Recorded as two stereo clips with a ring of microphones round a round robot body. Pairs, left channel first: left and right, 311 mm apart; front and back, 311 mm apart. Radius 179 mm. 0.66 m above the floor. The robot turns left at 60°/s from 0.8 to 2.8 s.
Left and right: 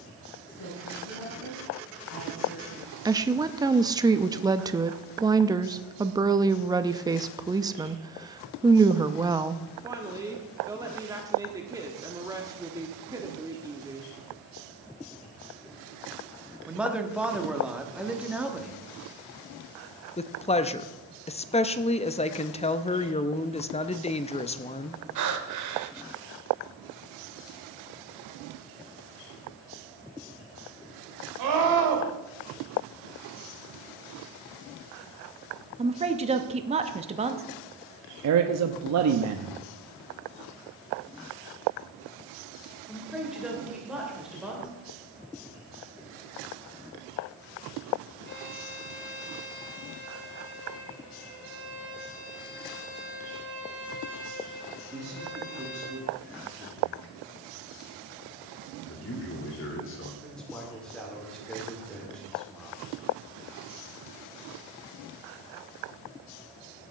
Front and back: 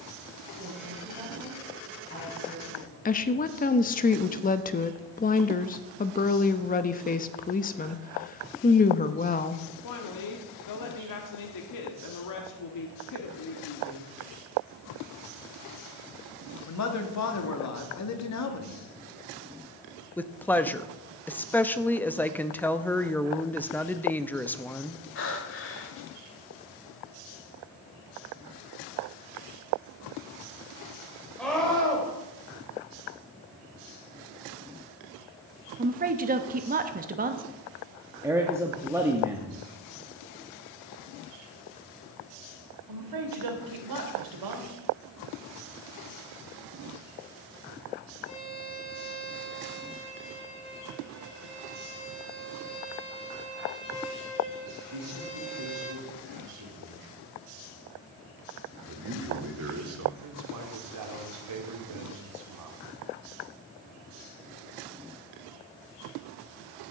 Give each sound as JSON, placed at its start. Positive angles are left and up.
{"t": 0.5, "sound": "a woman speaking", "azimuth_deg": 140, "distance_m": 4.5}
{"t": 3.0, "sound": "a woman speaking", "azimuth_deg": -25, "distance_m": 0.6}
{"t": 9.8, "sound": "a woman speaking", "azimuth_deg": -10, "distance_m": 1.3}
{"t": 16.7, "sound": "a man speaking", "azimuth_deg": -5, "distance_m": 1.6}
{"t": 20.2, "sound": "a woman speaking", "azimuth_deg": 75, "distance_m": 0.6}
{"t": 25.1, "sound": "breathing", "azimuth_deg": -55, "distance_m": 1.1}
{"t": 31.4, "sound": "a scream", "azimuth_deg": -85, "distance_m": 3.0}
{"t": 35.8, "sound": "a woman speaking", "azimuth_deg": -145, "distance_m": 0.8}
{"t": 38.2, "sound": "a man speaking", "azimuth_deg": -100, "distance_m": 0.8}
{"t": 42.9, "sound": "a woman speaking", "azimuth_deg": 180, "distance_m": 2.5}
{"t": 48.3, "sound": "a violin", "azimuth_deg": 35, "distance_m": 5.0}
{"t": 54.9, "sound": "a man speaking", "azimuth_deg": -155, "distance_m": 5.5}
{"t": 58.8, "sound": "a man speaking", "azimuth_deg": 140, "distance_m": 2.5}
{"t": 60.2, "sound": "a man speaking", "azimuth_deg": 175, "distance_m": 2.5}